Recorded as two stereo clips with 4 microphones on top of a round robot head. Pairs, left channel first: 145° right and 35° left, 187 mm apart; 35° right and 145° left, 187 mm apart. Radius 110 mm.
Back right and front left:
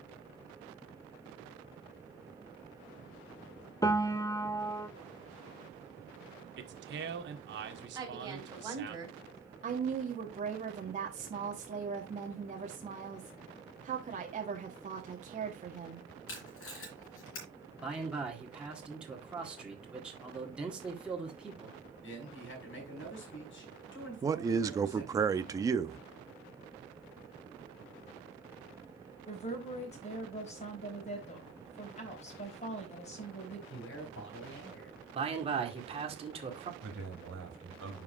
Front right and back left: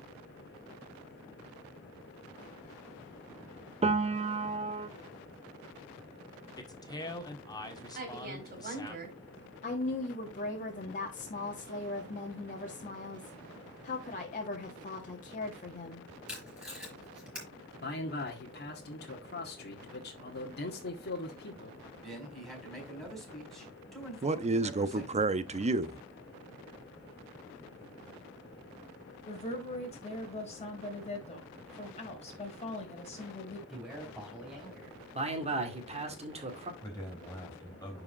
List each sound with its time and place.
3.8 s a piano: 160° left, 0.9 m
6.6 s a man speaking: 35° left, 1.8 m
8.0 s a woman speaking: 105° left, 4 m
9.6 s a woman speaking: 5° right, 1.7 m
16.3 s tape being pulled: 130° right, 5 m
17.8 s a man speaking: 50° right, 1.9 m
22.0 s a man speaking: 125° right, 4.5 m
24.2 s a man speaking: 105° left, 0.7 m
29.3 s a woman speaking: 90° right, 3.5 m
33.7 s a man speaking: 130° right, 4 m
35.1 s a man speaking: 90° left, 2 m
36.8 s a man speaking: 45° left, 3.5 m